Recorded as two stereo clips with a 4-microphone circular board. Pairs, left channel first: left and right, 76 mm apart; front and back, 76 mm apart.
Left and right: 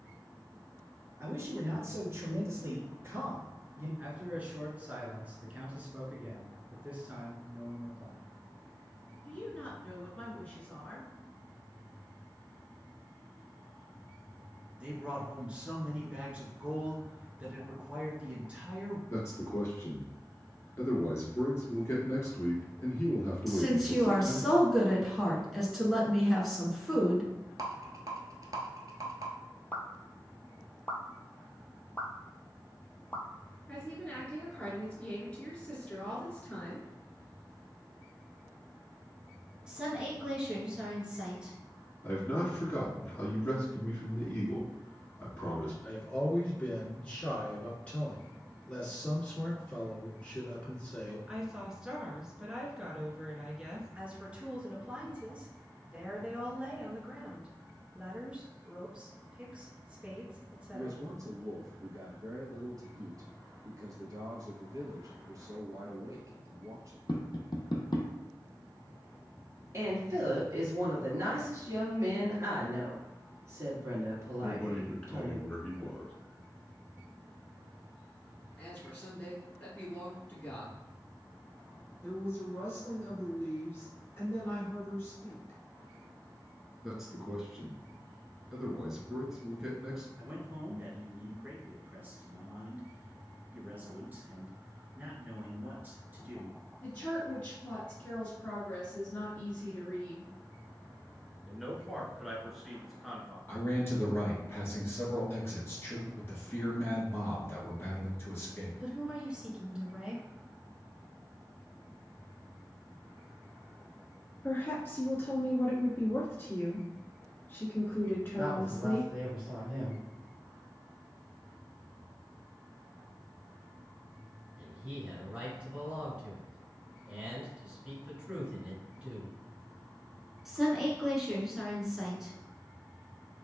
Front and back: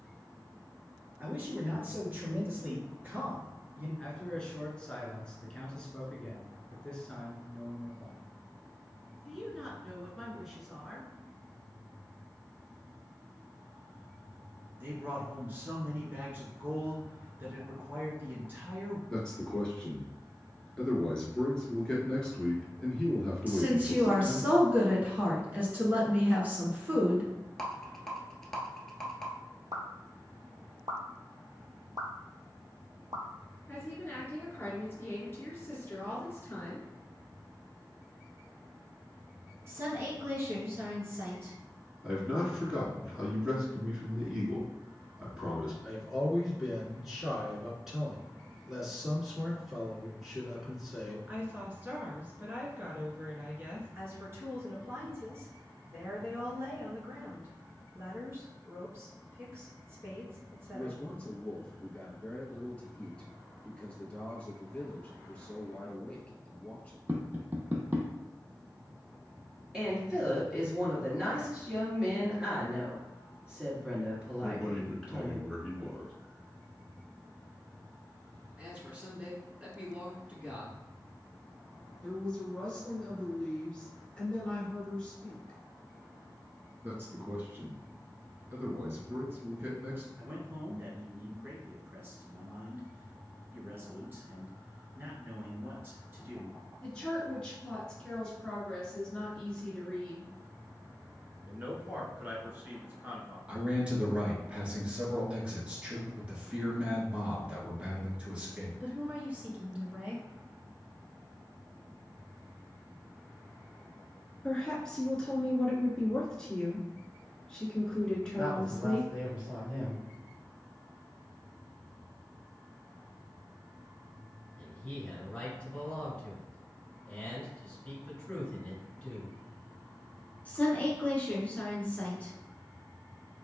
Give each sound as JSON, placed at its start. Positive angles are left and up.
{"t": 1.2, "sound": "a man speaking", "azimuth_deg": -120, "distance_m": 1.5}
{"t": 4.0, "sound": "a man speaking", "azimuth_deg": -55, "distance_m": 1.1}
{"t": 9.2, "sound": "a woman speaking", "azimuth_deg": 100, "distance_m": 1.1}
{"t": 14.8, "sound": "a man speaking", "azimuth_deg": -150, "distance_m": 1.2}
{"t": 19.1, "sound": "a man speaking", "azimuth_deg": 75, "distance_m": 1.3}
{"t": 23.5, "sound": "a woman speaking", "azimuth_deg": 175, "distance_m": 1.1}
{"t": 27.6, "sound": "a rattle", "azimuth_deg": -80, "distance_m": 0.8}
{"t": 29.7, "sound": "a pop", "azimuth_deg": 160, "distance_m": 0.6}
{"t": 33.7, "sound": "a woman speaking", "azimuth_deg": 30, "distance_m": 1.9}
{"t": 39.7, "sound": "a woman speaking", "azimuth_deg": -160, "distance_m": 1.6}
{"t": 42.0, "sound": "a man speaking", "azimuth_deg": 125, "distance_m": 1.7}
{"t": 45.8, "sound": "a man speaking", "azimuth_deg": 100, "distance_m": 1.7}
{"t": 51.3, "sound": "a woman speaking", "azimuth_deg": -165, "distance_m": 1.1}
{"t": 54.0, "sound": "a woman speaking", "azimuth_deg": -155, "distance_m": 1.6}
{"t": 60.7, "sound": "a man speaking", "azimuth_deg": -70, "distance_m": 1.8}
{"t": 67.1, "sound": "tapping", "azimuth_deg": 115, "distance_m": 0.7}
{"t": 69.7, "sound": "a woman speaking", "azimuth_deg": -105, "distance_m": 1.9}
{"t": 74.4, "sound": "a man speaking", "azimuth_deg": 70, "distance_m": 1.1}
{"t": 78.6, "sound": "a man speaking", "azimuth_deg": 130, "distance_m": 1.5}
{"t": 82.0, "sound": "a woman speaking", "azimuth_deg": 70, "distance_m": 1.9}
{"t": 86.8, "sound": "a man speaking", "azimuth_deg": -165, "distance_m": 1.3}
{"t": 90.2, "sound": "a man speaking", "azimuth_deg": -140, "distance_m": 1.4}
{"t": 96.8, "sound": "a woman speaking", "azimuth_deg": 65, "distance_m": 1.4}
{"t": 101.5, "sound": "a man speaking", "azimuth_deg": -175, "distance_m": 1.1}
{"t": 103.5, "sound": "a man speaking", "azimuth_deg": 120, "distance_m": 1.4}
{"t": 108.8, "sound": "a woman speaking", "azimuth_deg": -145, "distance_m": 1.1}
{"t": 114.4, "sound": "a woman speaking", "azimuth_deg": 70, "distance_m": 1.3}
{"t": 118.4, "sound": "a woman speaking", "azimuth_deg": -150, "distance_m": 1.7}
{"t": 124.6, "sound": "a man speaking", "azimuth_deg": -45, "distance_m": 1.7}
{"t": 130.4, "sound": "a woman speaking", "azimuth_deg": -10, "distance_m": 1.2}